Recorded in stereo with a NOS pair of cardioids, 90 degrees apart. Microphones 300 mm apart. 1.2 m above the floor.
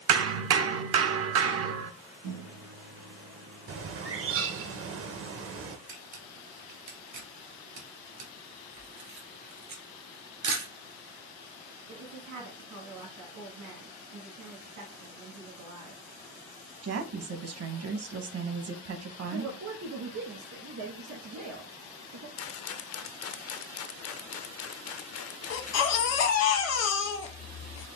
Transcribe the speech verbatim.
Jackie, said the stranger, still standing as if petrified. Well, what people who did these things, they would be sent to jail.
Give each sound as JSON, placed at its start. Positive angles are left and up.
{"t": 0.1, "sound": "hammering", "azimuth_deg": -50, "distance_m": 0.6}
{"t": 2.2, "sound": "a microwave", "azimuth_deg": -65, "distance_m": 1.6}
{"t": 3.7, "sound": "a bird", "azimuth_deg": -45, "distance_m": 0.7}
{"t": 5.9, "sound": "a camera shutter", "azimuth_deg": -70, "distance_m": 2.5}
{"t": 11.9, "sound": "a woman speaking", "azimuth_deg": -70, "distance_m": 1.8}
{"t": 16.8, "sound": "a woman speaking", "azimuth_deg": -55, "distance_m": 1.1}
{"t": 19.3, "sound": "a woman speaking", "azimuth_deg": -60, "distance_m": 1.6}
{"t": 22.4, "sound": "a rattle", "azimuth_deg": 50, "distance_m": 0.6}
{"t": 25.5, "sound": "a baby crying", "azimuth_deg": 55, "distance_m": 1.0}